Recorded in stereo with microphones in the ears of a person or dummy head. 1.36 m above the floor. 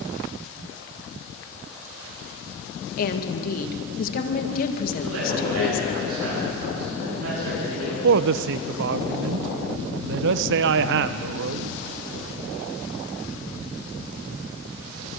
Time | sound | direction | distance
3.0 | a woman speaking | 45° left (ahead or behind) | 2.0 m
4.9 | a man speaking | 90° right | 9.5 m
8.0 | a woman speaking | 65° right (ahead or behind) | 0.6 m